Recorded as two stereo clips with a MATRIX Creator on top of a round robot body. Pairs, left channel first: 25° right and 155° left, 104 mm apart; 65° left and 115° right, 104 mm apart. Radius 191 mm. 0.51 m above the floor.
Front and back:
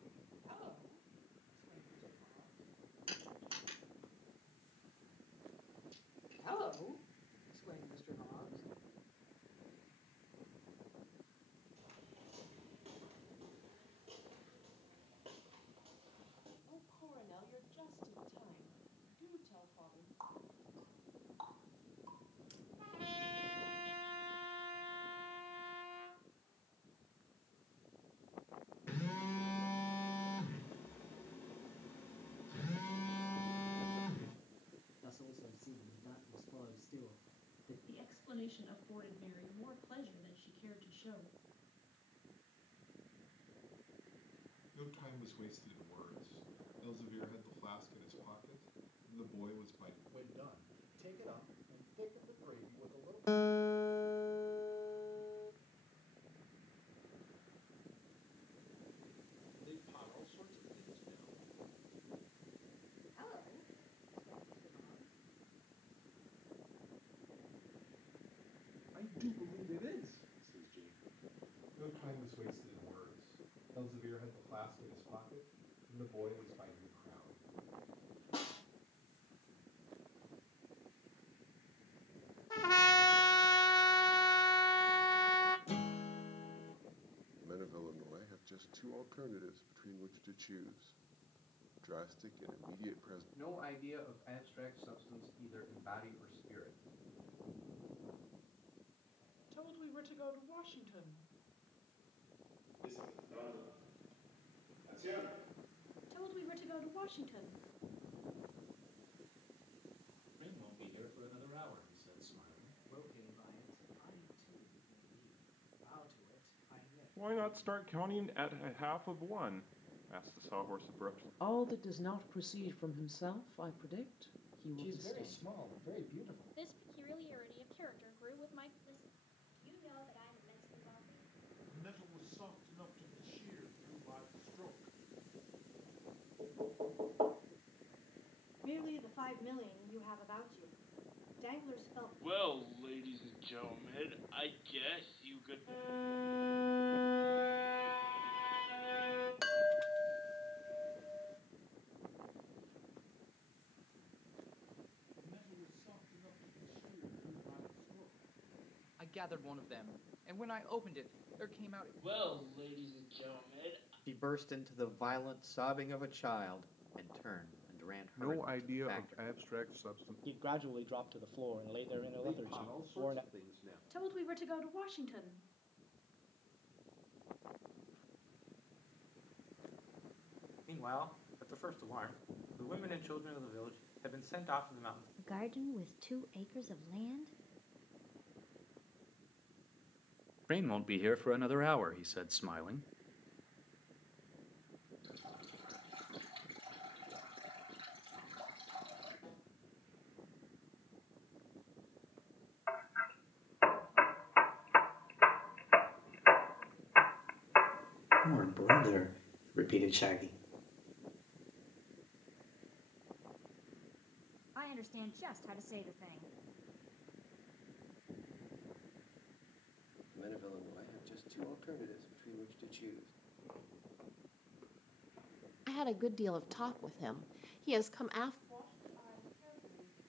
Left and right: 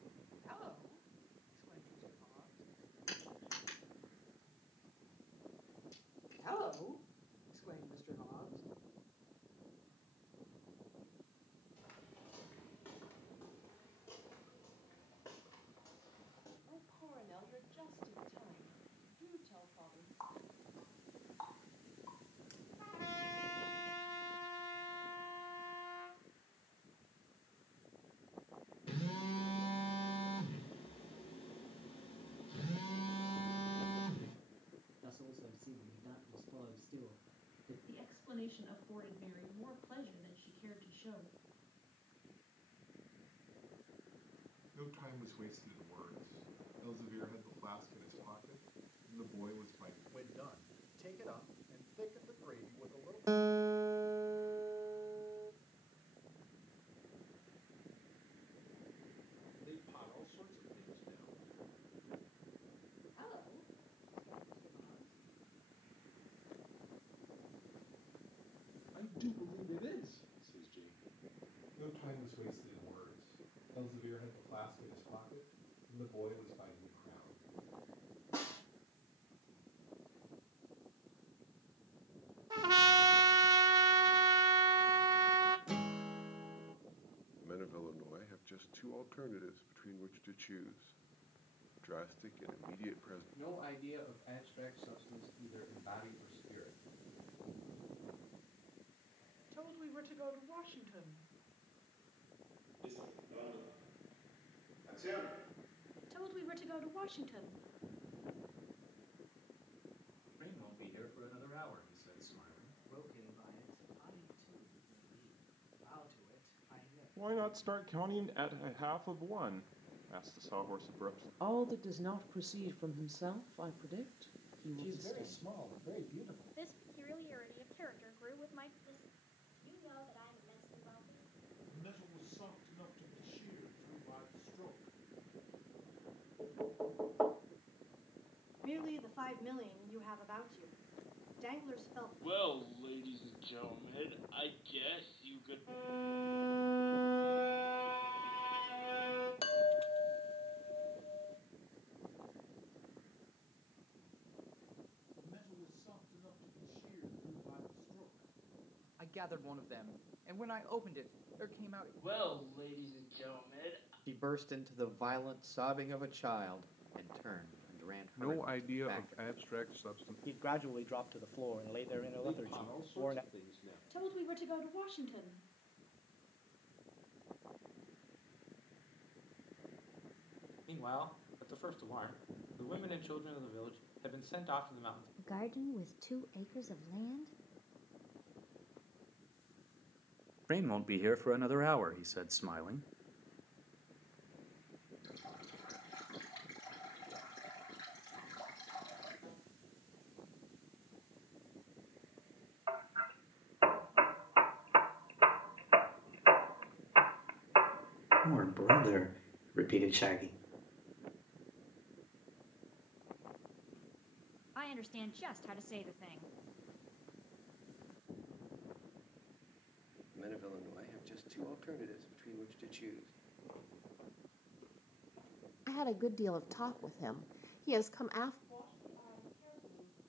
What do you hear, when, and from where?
0.4 s a woman speaking: 160° left, 3 m
3.1 s crushing: 125° left, 7 m
6.4 s a woman speaking: 10° left, 2.5 m
11.8 s footsteps: 145° left, 7.5 m; by 16.6 s 120° left, 8.5 m
16.7 s a woman speaking: 10° right, 5 m
20.2 s a running tap: 135° left, 3 m
22.8 s a trumpet: 125° left, 4 m
28.9 s a phone buzzing: 45° left, 3 m
35.0 s a man speaking: 70° right, 2.0 m
37.9 s a woman speaking: 5° right, 5 m
44.8 s a man speaking: 45° right, 5.5 m
50.1 s a man speaking: 155° left, 2.5 m
53.3 s a guitar: 70° right, 0.7 m
59.6 s a man speaking: 5° left, 3.5 m
63.1 s a woman speaking: 30° left, 2 m
68.9 s a man speaking: 95° left, 1.8 m
71.8 s a man speaking: 90° left, 4.5 m
78.3 s a snare drum: 5° left, 6.5 m
82.5 s a trumpet: 70° right, 1.4 m
85.7 s a guitar: 30° right, 1.5 m
87.4 s a man speaking: 130° left, 1.0 m
93.3 s a man speaking: 50° left, 4.5 m
99.5 s a woman speaking: 45° right, 2.5 m
102.8 s running footsteps: 85° right, 1.2 m; by 105.5 s 150° left, 3 m
106.1 s a woman speaking: 20° right, 2.5 m
110.4 s a man speaking: 125° left, 6 m
112.9 s a man speaking: straight ahead, 5 m
117.2 s a man speaking: 140° right, 0.8 m
121.4 s a woman speaking: 60° right, 1.1 m
124.8 s a man speaking: 10° left, 3.5 m
126.6 s a woman speaking: straight ahead, 1.3 m
128.8 s a woman speaking: straight ahead, 7.5 m
131.7 s a man speaking: 75° left, 4.5 m
136.4 s knocking: 160° left, 2 m
138.6 s a woman speaking: 15° right, 2.5 m
142.2 s laughter: 70° left, 2 m
145.7 s a violin: 10° left, 4.5 m
149.4 s a chime: 70° left, 0.7 m
155.2 s a man speaking: 115° left, 8 m
159.0 s a man speaking: 130° right, 0.9 m
162.0 s laughter: 130° left, 5 m
164.1 s a man speaking: 70° right, 1.0 m
168.2 s a man speaking: 120° left, 0.8 m
170.2 s a man speaking: 130° left, 1.0 m
172.2 s a man speaking: 95° left, 1.4 m
173.9 s a woman speaking: 65° left, 2.5 m
180.7 s a man speaking: 40° left, 2.0 m
185.2 s a woman speaking: 85° left, 0.9 m
190.5 s a man speaking: 135° right, 0.8 m
195.0 s a running tap: 120° left, 8 m
199.2 s a snare drum: 20° left, 4.5 m
202.7 s hammering: 90° right, 1.3 m
208.2 s a man speaking: 5° right, 3 m
214.6 s a woman speaking: 145° left, 1.1 m
220.1 s a man speaking: 30° right, 2.0 m
223.5 s footsteps: 85° left, 2.5 m; by 225.3 s 65° left, 4.5 m
225.7 s a woman speaking: 70° left, 0.7 m
228.5 s a woman speaking: 80° left, 4 m